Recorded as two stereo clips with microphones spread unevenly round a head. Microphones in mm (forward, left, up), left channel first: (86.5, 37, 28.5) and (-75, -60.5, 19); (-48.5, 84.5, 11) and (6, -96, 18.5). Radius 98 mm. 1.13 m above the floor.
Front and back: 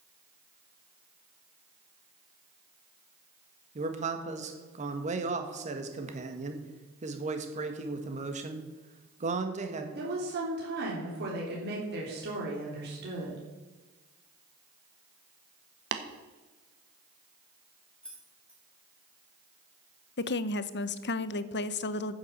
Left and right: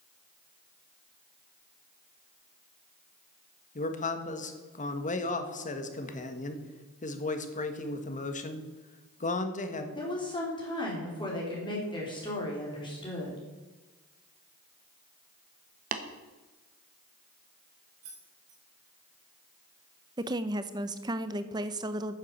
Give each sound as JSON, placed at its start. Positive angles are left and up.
{"t": 3.8, "sound": "a man speaking", "azimuth_deg": 155, "distance_m": 1.5}
{"t": 9.9, "sound": "a woman speaking", "azimuth_deg": 175, "distance_m": 3.0}
{"t": 15.9, "sound": "tapping", "azimuth_deg": -120, "distance_m": 1.2}
{"t": 18.0, "sound": "keys jangling", "azimuth_deg": -55, "distance_m": 3.0}
{"t": 20.2, "sound": "a woman speaking", "azimuth_deg": 0, "distance_m": 0.7}